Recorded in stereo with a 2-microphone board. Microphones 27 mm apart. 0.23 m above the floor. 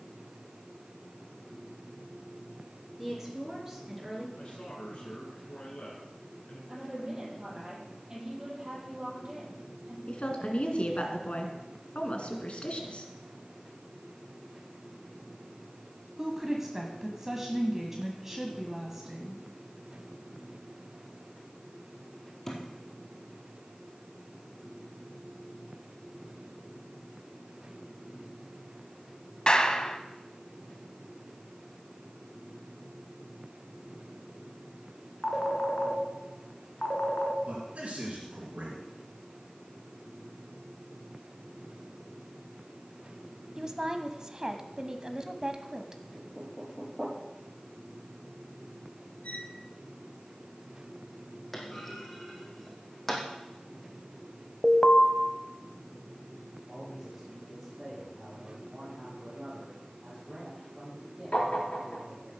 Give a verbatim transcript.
The explorers and early... I saw her, sir, before I left. Another minute, thought I, and he would have had me locked in. He felt uneasy about the boy, almost superstitious. Who could expect that such an engagement should be lasting? He was lying with his head beneath a little bed quilt. Always a speechless fail, however, one after another, as Grant from the beginning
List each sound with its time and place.
3.0 s a woman speaking: 15° right (ahead or behind), 4 m
4.4 s a man speaking: 45° left (ahead or behind), 3.5 m
6.7 s a woman speaking: 30° right (ahead or behind), 8 m
10.1 s a woman speaking: 50° left (ahead or behind), 2 m
16.2 s a woman speaking: 15° right (ahead or behind), 1.5 m
22.5 s a thud: 15° left (ahead or behind), 3.5 m
29.5 s a clap: 30° left (ahead or behind), 1.0 m
35.2 s a phone ringing: 35° left (ahead or behind), 1.6 m
37.5 s a man speaking: 60° right (ahead or behind), 3 m
43.6 s a woman speaking: 30° right (ahead or behind), 1.1 m
46.1 s knocking: 15° right (ahead or behind), 6 m
49.2 s a squeak: 70° left (ahead or behind), 0.5 m
51.5 s a clunk: 10° left (ahead or behind), 2.5 m
54.6 s an alarm: 20° left (ahead or behind), 0.9 m
56.7 s a man speaking: 30° right (ahead or behind), 6.5 m
61.3 s tapping: 60° left (ahead or behind), 5 m